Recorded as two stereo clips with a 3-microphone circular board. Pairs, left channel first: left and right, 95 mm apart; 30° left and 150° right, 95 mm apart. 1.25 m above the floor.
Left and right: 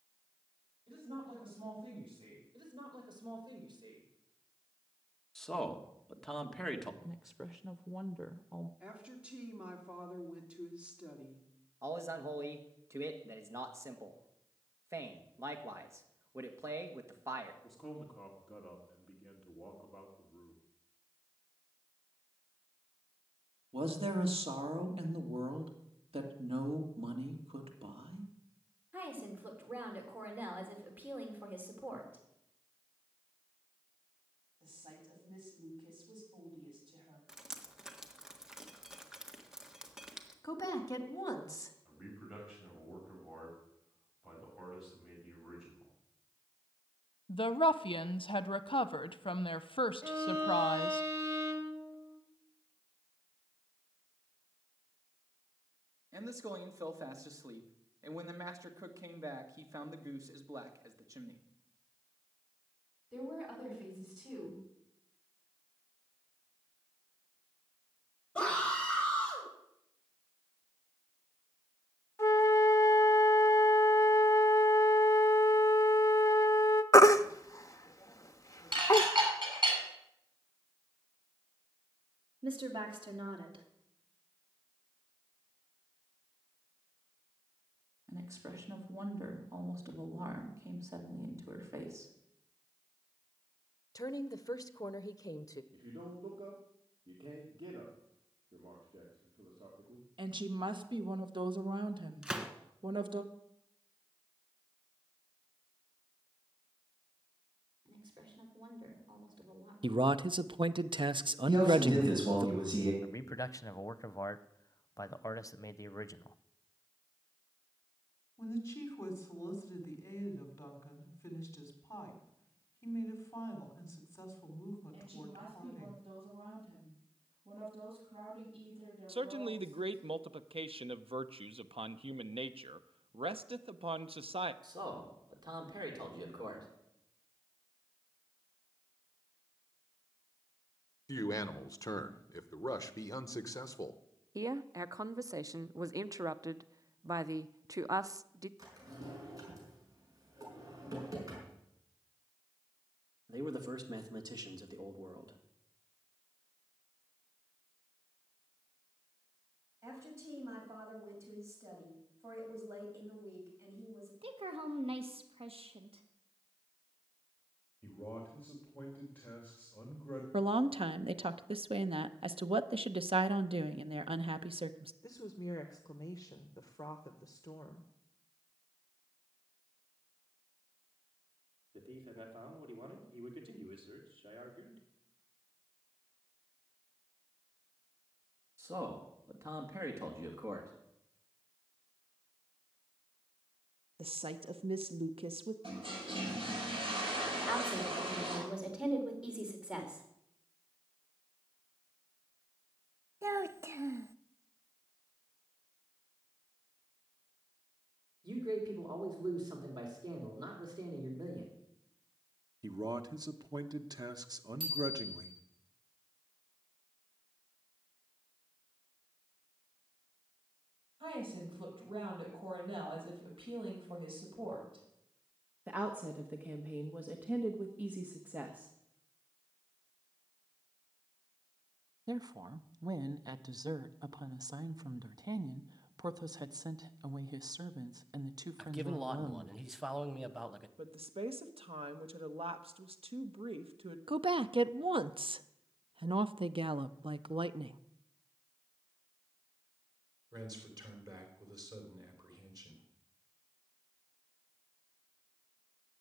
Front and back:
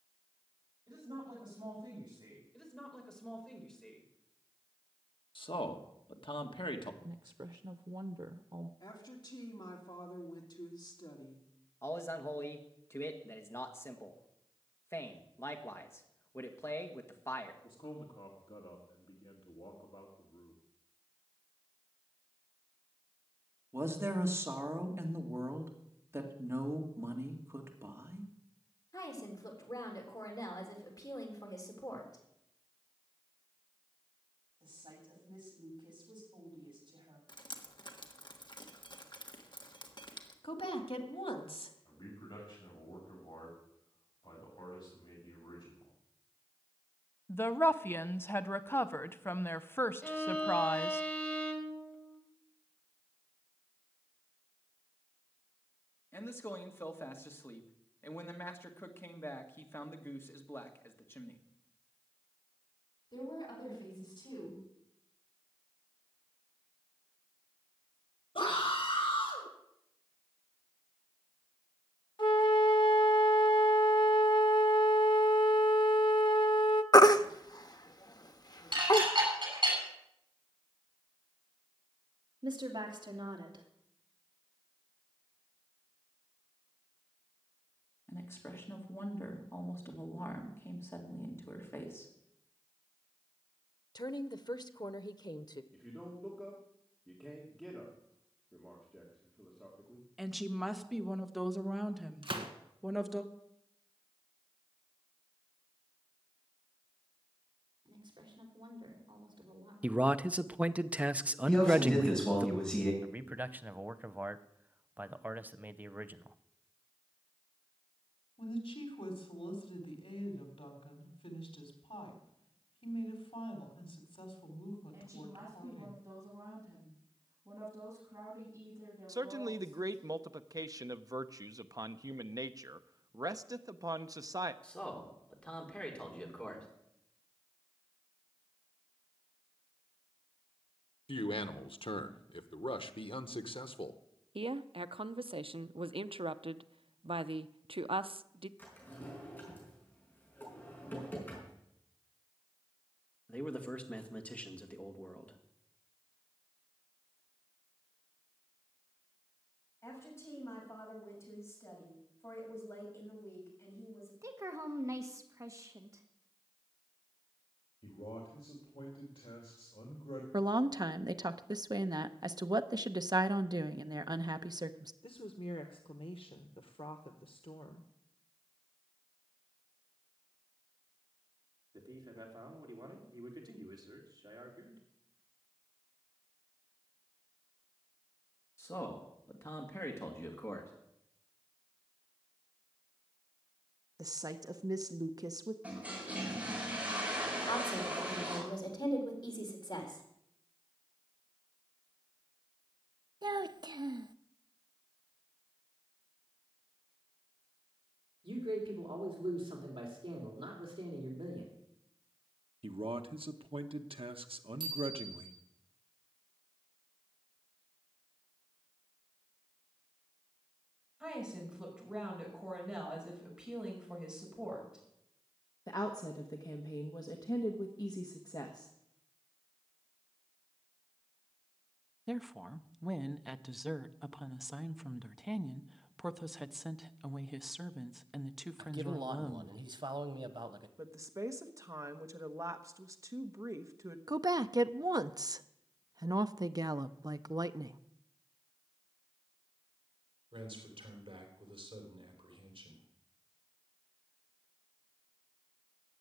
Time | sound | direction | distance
0.9 | a woman speaking | 115° right | 7.5 m
2.5 | a woman speaking | 55° right | 4.5 m
5.3 | a man speaking | 5° left | 1.6 m
7.0 | a woman speaking | 175° right | 0.7 m
8.8 | a woman speaking | 10° right | 3 m
11.8 | a man speaking | 30° right | 1.9 m
17.6 | a man speaking | 5° left | 2.0 m
23.7 | a woman speaking | 90° right | 2 m
28.9 | a woman speaking | 20° right | 4 m
34.6 | a woman speaking | 115° right | 7 m
37.3 | dripping | 5° right | 1.5 m
40.4 | a woman speaking | 40° left | 2 m
41.9 | a man speaking | straight ahead | 8 m
47.3 | a woman speaking | 90° left | 0.7 m
50.0 | a violin | 40° right | 1.6 m
56.1 | a man speaking | 35° right | 1.8 m
63.1 | a woman speaking | straight ahead | 9 m
68.3 | a scream | 10° left | 7 m
72.2 | a flute | 35° left | 1.0 m
76.9 | a baby crying | 50° left | 0.7 m
78.7 | dishes clattering | 120° right | 7.5 m
82.4 | a woman speaking | 115° right | 2.5 m
88.1 | a woman speaking | 35° right | 3 m
94.0 | a woman speaking | 55° left | 0.9 m
95.7 | a man speaking | 60° right | 2.5 m
100.2 | a woman speaking | 60° right | 1.4 m
102.2 | a gunshot | 170° right | 1.5 m
107.8 | a woman speaking | 120° right | 4.5 m
109.8 | a man speaking | 75° right | 0.6 m
111.5 | a man speaking | 50° right | 6 m
113.0 | a man speaking | 140° left | 0.6 m
118.4 | a woman speaking | 30° left | 3.5 m
124.9 | a woman speaking | 95° right | 7.5 m
129.1 | a man speaking | 100° right | 0.7 m
134.6 | a man speaking | 50° right | 3.5 m
141.1 | a man speaking | 40° left | 0.9 m
144.3 | a woman speaking | 140° right | 0.6 m
148.6 | a drawer | 40° right | 5 m
153.3 | a man speaking | 45° right | 2 m
159.8 | a woman speaking | 30° right | 7 m
164.2 | a woman speaking | 95° right | 1.5 m
167.8 | a man speaking | 20° left | 2.5 m
170.3 | a woman speaking | 105° right | 0.7 m
175.0 | a woman speaking | 40° left | 1.0 m
181.7 | a man speaking | 110° right | 3 m
188.6 | a man speaking | 30° right | 1.9 m
194.0 | a woman speaking | 100° right | 0.7 m
195.6 | a toilet flushing | 75° right | 7 m
197.4 | a woman speaking | 10° right | 4 m
203.2 | a child speaking | 140° right | 0.6 m
208.2 | a man speaking | 130° right | 3 m
212.6 | a man speaking | 135° right | 0.8 m
214.6 | a bicycle bell | 115° right | 4 m
221.0 | a woman speaking | 70° right | 6 m
225.7 | a woman speaking | 20° right | 1.3 m
232.1 | a woman speaking | 65° right | 0.7 m
238.6 | a man speaking | 175° right | 1.0 m
240.8 | a woman speaking | 95° right | 1.2 m
244.1 | a woman speaking | 105° right | 0.6 m
250.3 | a man speaking | 135° right | 3.5 m